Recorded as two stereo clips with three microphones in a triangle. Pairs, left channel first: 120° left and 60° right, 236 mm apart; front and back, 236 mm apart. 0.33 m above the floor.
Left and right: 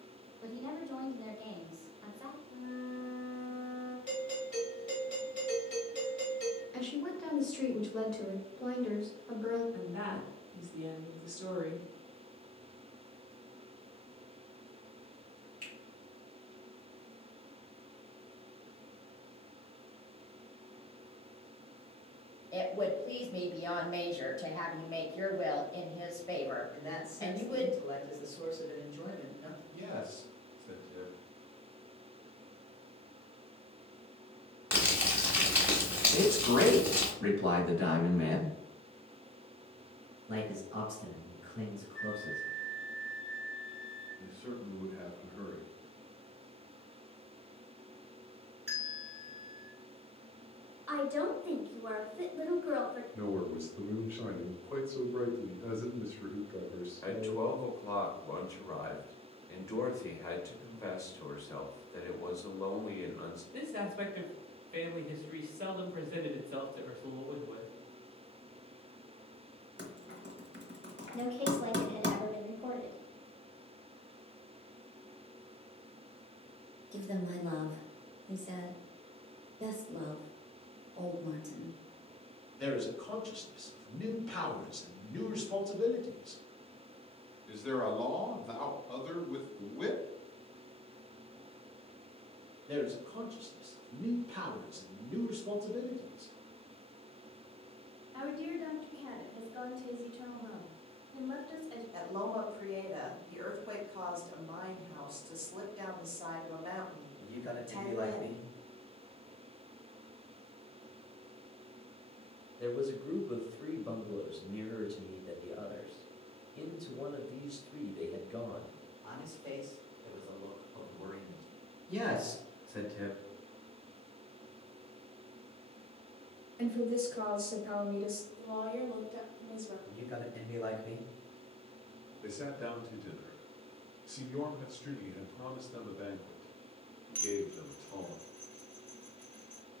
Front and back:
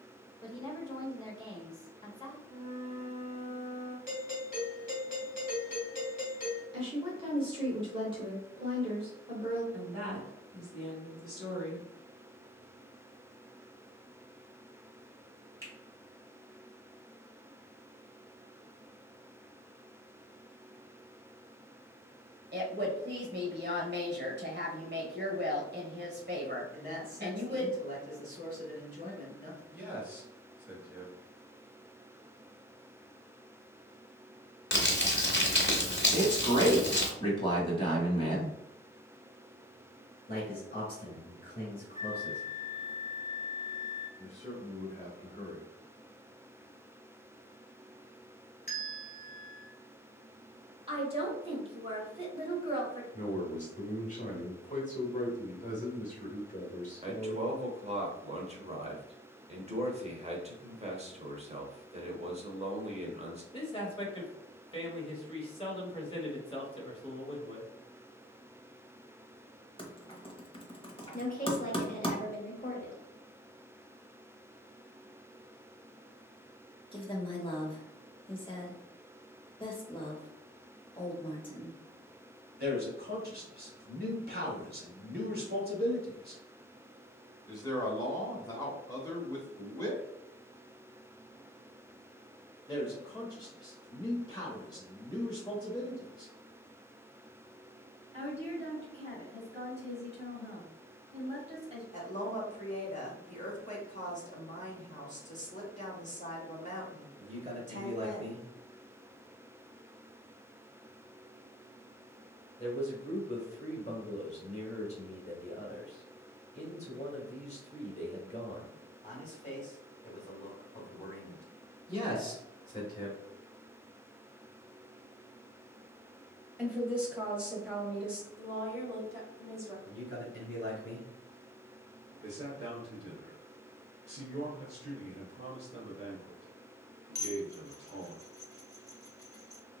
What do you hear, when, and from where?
0.4 s a woman speaking: 30° right, 0.8 m
2.5 s a flute: 50° right, 1.4 m
4.1 s a doorbell: 25° right, 1.6 m
6.7 s a woman speaking: 155° right, 1.1 m
9.7 s a woman speaking: 45° right, 1.7 m
15.6 s a finger snap: 70° right, 1.5 m
22.5 s a woman speaking: 170° right, 1.3 m
26.7 s a man speaking: 175° right, 1.8 m
29.7 s a man speaking: 100° right, 1.3 m
34.7 s crumpling: 20° left, 0.8 m
36.1 s a man speaking: 65° right, 1.5 m
40.3 s a man speaking: 10° right, 1.9 m
42.0 s a flute: 35° left, 0.6 m
44.2 s a man speaking: 15° left, 1.0 m
48.7 s a bell: 50° right, 1.2 m
50.9 s a woman speaking: 135° right, 1.1 m
53.1 s a man speaking: 10° left, 1.3 m
57.0 s a man speaking: straight behind, 0.9 m
63.5 s a man speaking: 50° right, 1.1 m
69.8 s typing on a keyboard: 60° right, 0.7 m
71.1 s a woman speaking: 20° right, 1.1 m
76.9 s a woman speaking: 45° right, 0.9 m
82.6 s a man speaking: 155° right, 1.3 m
87.5 s a man speaking: 35° left, 1.0 m
92.7 s a man speaking: 50° right, 0.9 m
98.1 s a woman speaking: 125° right, 1.4 m
101.9 s a woman speaking: 15° right, 1.1 m
107.2 s a man speaking: 170° left, 1.4 m
112.6 s a man speaking: 35° left, 1.3 m
119.0 s a man speaking: 10° right, 1.5 m
121.9 s a man speaking: 15° left, 1.3 m
126.6 s a woman speaking: 95° right, 1.3 m
128.4 s a woman speaking: 110° right, 1.3 m
129.8 s a man speaking: 165° right, 1.7 m
132.2 s a man speaking: 155° right, 1.0 m
137.2 s dishes clattering: 50° left, 0.6 m